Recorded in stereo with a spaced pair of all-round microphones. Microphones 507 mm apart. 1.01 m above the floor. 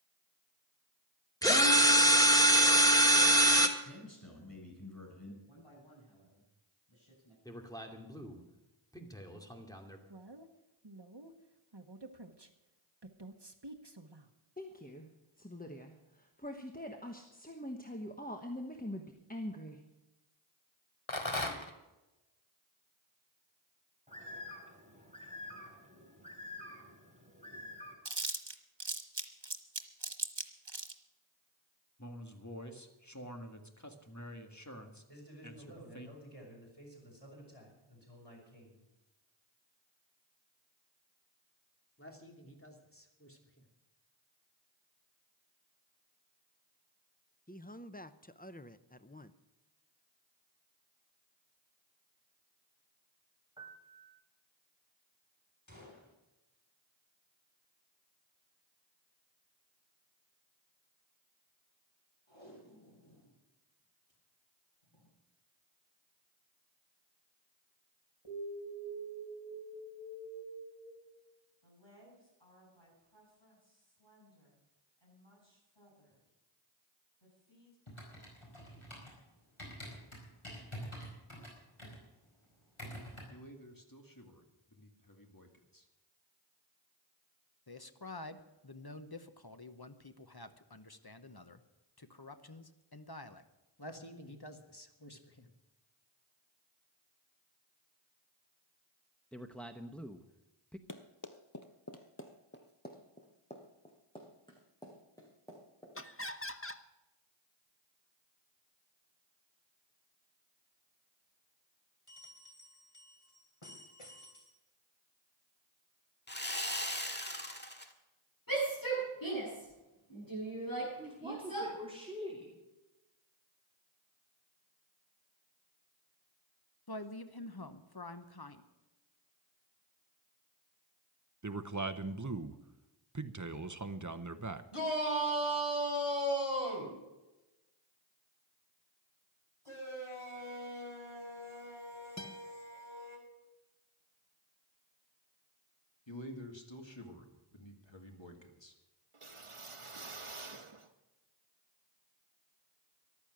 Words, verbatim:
Hamstone may be converted in... One by one, however, the ship's mech... They were clad in blue. Pigtails hung down their... Well, no, I won't approach. But don't speak so loud. Thank you, said Lydia. For if you did, I should certainly tell you all, and the Micken would be angry. Mona's voice, shorn of its customary assurance, His division alone had held together in the face of the southern attack until night came. Last evening he does this. Worse for him. He hung back to utter it at once. The legs are by preference slender and much feathered. The feet... He lay there still shivering beneath heavy blankets. They ascribe the known difficulty one people have to understand another to corruptions and dialect. Last evening he does this. Worse for him. They were clad in blue. Pick... Do you like pizza? What was it or she? So I leave him home, for I'm kind. They were clad in blue. Pigtails hung down their backs. Goal! He lay there still shivering beneath heavy blankets.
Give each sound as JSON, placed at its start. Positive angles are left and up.
{"t": 1.4, "sound": "a drill", "side_deg": 5, "distance_m": 1.4}
{"t": 3.8, "sound": "a man speaking", "side_deg": 40, "distance_m": 6.0}
{"t": 5.5, "sound": "a man speaking", "side_deg": 80, "distance_m": 10.0}
{"t": 7.5, "sound": "a man speaking", "side_deg": 5, "distance_m": 2.5}
{"t": 10.1, "sound": "a woman speaking", "side_deg": -55, "distance_m": 1.2}
{"t": 14.6, "sound": "a woman speaking", "side_deg": 15, "distance_m": 1.1}
{"t": 21.1, "sound": "a rattle", "side_deg": 65, "distance_m": 1.6}
{"t": 24.1, "sound": "a bird", "side_deg": -15, "distance_m": 5.0}
{"t": 28.1, "sound": "chewing", "side_deg": -55, "distance_m": 1.3}
{"t": 32.0, "sound": "a man speaking", "side_deg": 35, "distance_m": 1.8}
{"t": 35.1, "sound": "a man speaking", "side_deg": 55, "distance_m": 6.0}
{"t": 42.0, "sound": "a man speaking", "side_deg": 25, "distance_m": 3.0}
{"t": 47.5, "sound": "a man speaking", "side_deg": 20, "distance_m": 0.7}
{"t": 53.6, "sound": "a piano", "side_deg": -10, "distance_m": 1.5}
{"t": 55.7, "sound": "a gunshot", "side_deg": 35, "distance_m": 3.5}
{"t": 62.3, "sound": "tape being pulled", "side_deg": 60, "distance_m": 8.0}
{"t": 68.2, "sound": "an alarm", "side_deg": 75, "distance_m": 6.5}
{"t": 71.6, "sound": "a woman speaking", "side_deg": 60, "distance_m": 9.5}
{"t": 77.9, "sound": "typing on a keyboard", "side_deg": 90, "distance_m": 5.5}
{"t": 83.3, "sound": "a man speaking", "side_deg": 40, "distance_m": 2.0}
{"t": 87.7, "sound": "a man speaking", "side_deg": 50, "distance_m": 1.0}
{"t": 93.8, "sound": "a man speaking", "side_deg": 50, "distance_m": 1.7}
{"t": 99.3, "sound": "a man speaking", "side_deg": 0, "distance_m": 0.7}
{"t": 100.9, "sound": "running footsteps", "side_deg": 40, "distance_m": 1.3}
{"t": 106.0, "sound": "laughter", "side_deg": 25, "distance_m": 1.0}
{"t": 112.1, "sound": "a bell", "side_deg": 85, "distance_m": 2.5}
{"t": 116.3, "sound": "sawing", "side_deg": 20, "distance_m": 1.5}
{"t": 118.5, "sound": "a shout", "side_deg": 45, "distance_m": 9.5}
{"t": 121.0, "sound": "a woman speaking", "side_deg": -10, "distance_m": 3.0}
{"t": 126.9, "sound": "a woman speaking", "side_deg": 50, "distance_m": 0.9}
{"t": 131.4, "sound": "a man speaking", "side_deg": -35, "distance_m": 0.9}
{"t": 134.7, "sound": "a shout", "side_deg": 85, "distance_m": 4.5}
{"t": 139.7, "sound": "a shout", "side_deg": 85, "distance_m": 6.0}
{"t": 142.2, "sound": "a guitar", "side_deg": 35, "distance_m": 1.2}
{"t": 146.1, "sound": "a man speaking", "side_deg": 60, "distance_m": 2.5}
{"t": 149.1, "sound": "a whoosh", "side_deg": -85, "distance_m": 1.2}